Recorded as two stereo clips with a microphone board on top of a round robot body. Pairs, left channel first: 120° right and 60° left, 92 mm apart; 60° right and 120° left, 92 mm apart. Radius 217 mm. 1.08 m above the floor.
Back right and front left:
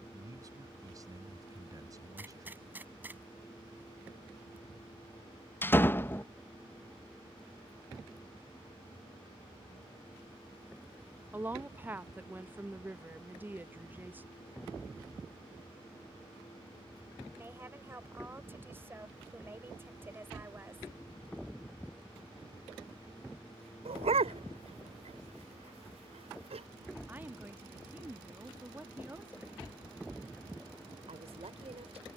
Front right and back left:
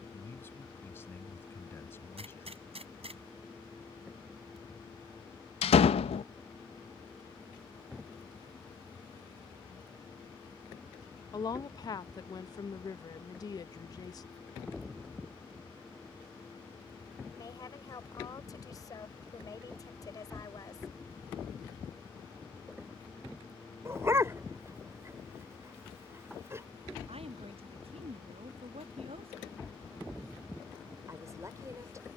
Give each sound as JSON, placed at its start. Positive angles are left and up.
{"t": 0.1, "sound": "a man speaking", "azimuth_deg": 5}
{"t": 2.2, "sound": "a gunshot", "azimuth_deg": 130}
{"t": 5.6, "sound": "a door slam", "azimuth_deg": -50}
{"t": 11.3, "sound": "a woman speaking", "azimuth_deg": -10}
{"t": 17.4, "sound": "a woman speaking", "azimuth_deg": -10}
{"t": 23.9, "sound": "a dog barking", "azimuth_deg": 55}
{"t": 27.1, "sound": "a woman speaking", "azimuth_deg": 130}
{"t": 31.1, "sound": "a woman speaking", "azimuth_deg": 60}